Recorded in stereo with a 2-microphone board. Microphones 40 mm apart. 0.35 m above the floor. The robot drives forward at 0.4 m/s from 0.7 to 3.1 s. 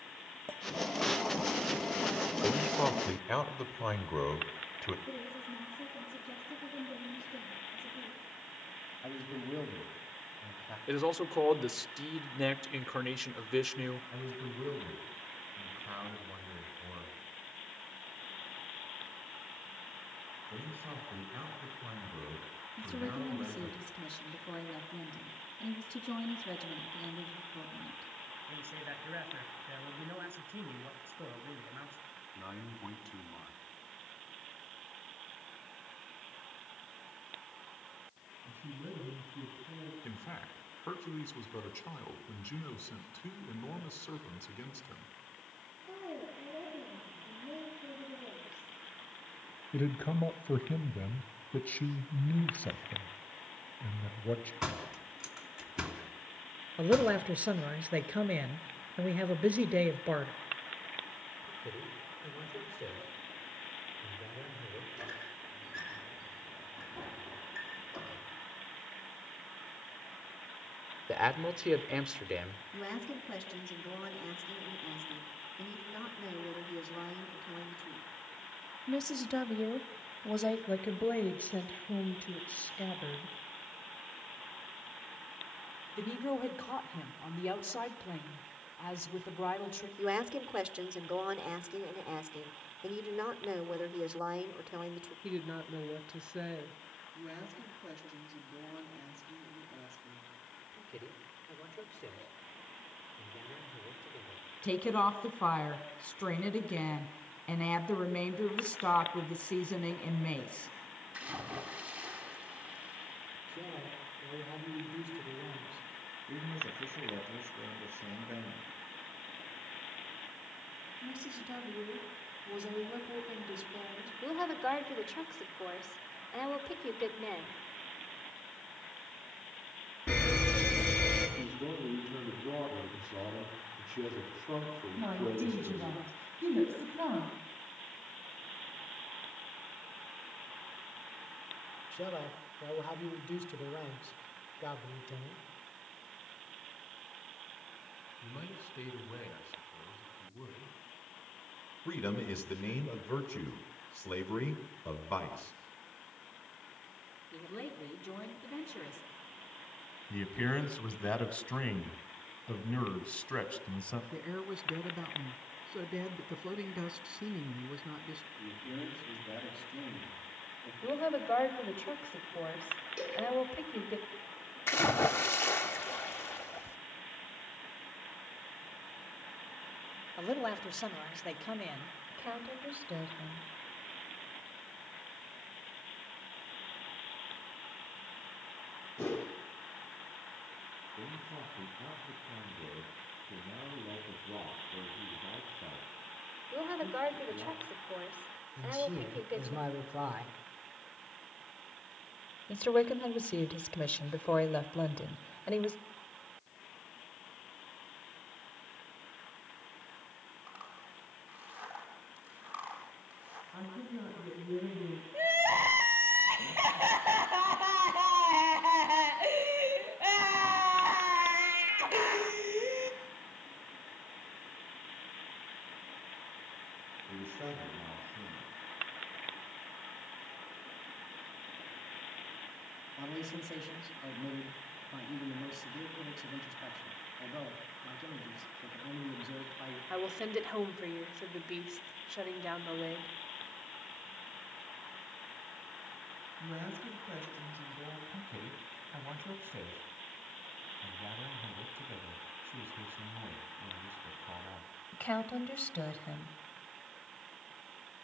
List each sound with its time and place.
0.5 s a clink: 70° right (ahead or behind), 1.3 m
2.4 s a man speaking: 20° left (ahead or behind), 1.5 m
5.1 s a woman speaking: 30° left (ahead or behind), 6.5 m
9.0 s a man speaking: 20° left (ahead or behind), 2 m
10.9 s a man speaking: centre (ahead or behind), 0.8 m
14.1 s a man speaking: 40° right (ahead or behind), 4 m
20.5 s a man speaking: 45° right (ahead or behind), 5 m
22.8 s a woman speaking: 25° left (ahead or behind), 3.5 m
28.5 s a man speaking: 55° right (ahead or behind), 3 m
32.4 s a man speaking: 10° left (ahead or behind), 3.5 m
38.5 s a man speaking: 50° right (ahead or behind), 4.5 m
40.0 s a man speaking: 65° left (ahead or behind), 2.5 m
45.9 s a woman speaking: 10° right (ahead or behind), 10 m
49.7 s a man speaking: 40° left (ahead or behind), 1.8 m
54.6 s a door slam: 10° right (ahead or behind), 3 m
56.8 s a man speaking: 35° right (ahead or behind), 1.3 m
61.4 s a man speaking: 65° left (ahead or behind), 5.5 m
65.0 s a squeak: 15° right (ahead or behind), 10 m
71.1 s a man speaking: 15° right (ahead or behind), 0.9 m
72.7 s a woman speaking: 25° left (ahead or behind), 4.5 m
78.9 s a woman speaking: 15° left (ahead or behind), 1.5 m
80.7 s a woman speaking: 40° left (ahead or behind), 2 m
86.0 s a woman speaking: 55° left (ahead or behind), 1.6 m
90.0 s a woman speaking: 20° right (ahead or behind), 1.1 m
95.2 s a woman speaking: 20° right (ahead or behind), 0.8 m
97.2 s a woman speaking: centre (ahead or behind), 5.5 m
100.7 s a man speaking: 60° left (ahead or behind), 6.5 m
104.6 s a woman speaking: 30° left (ahead or behind), 1.4 m
111.1 s a splash: 25° right (ahead or behind), 2.5 m
113.5 s a man speaking: 20° right (ahead or behind), 7 m
116.3 s a man speaking: 65° right (ahead or behind), 6 m
121.0 s a woman speaking: 20° right (ahead or behind), 4 m
124.2 s a woman speaking: 15° left (ahead or behind), 1.7 m
130.1 s a fire alarm: 40° left (ahead or behind), 9.5 m
131.4 s a man speaking: 10° right (ahead or behind), 6.5 m
135.0 s a woman speaking: 50° right (ahead or behind), 9.5 m
141.9 s a man speaking: 50° left (ahead or behind), 2.0 m
148.2 s a man speaking: 70° left (ahead or behind), 3.5 m
151.8 s a man speaking: 65° left (ahead or behind), 2 m
157.3 s a woman speaking: 65° left (ahead or behind), 3.5 m
160.1 s a man speaking: 40° left (ahead or behind), 1.9 m
164.1 s a man speaking: 20° right (ahead or behind), 0.9 m
168.4 s a man speaking: 40° left (ahead or behind), 9.5 m
170.8 s a woman speaking: 55° left (ahead or behind), 2 m
173.0 s a cowbell: 20° right (ahead or behind), 6.5 m
174.7 s a splash: 70° left (ahead or behind), 0.7 m
180.2 s a man speaking: 20° left (ahead or behind), 1.1 m
182.1 s a woman speaking: 35° right (ahead or behind), 1.3 m
189.0 s a whoosh: 70° left (ahead or behind), 4 m
190.9 s a man speaking: 70° right (ahead or behind), 8.5 m
196.5 s a woman speaking: 35° right (ahead or behind), 1.5 m
198.6 s a man speaking: 30° right (ahead or behind), 2 m
202.5 s a woman speaking: 40° left (ahead or behind), 1.1 m
210.5 s a zipper: 25° right (ahead or behind), 5 m
213.5 s a woman speaking: 50° right (ahead or behind), 7 m
215.1 s crying: 65° right (ahead or behind), 2.5 m
221.9 s a clap: 40° right (ahead or behind), 10 m
227.1 s a man speaking: 45° right (ahead or behind), 5.5 m
233.0 s a man speaking: 5° left (ahead or behind), 3 m
239.9 s a woman speaking: 10° right (ahead or behind), 1.3 m
246.4 s a woman speaking: 50° right (ahead or behind), 4.5 m
248.1 s a man speaking: 50° right (ahead or behind), 3.5 m
254.9 s a woman speaking: 50° left (ahead or behind), 1.6 m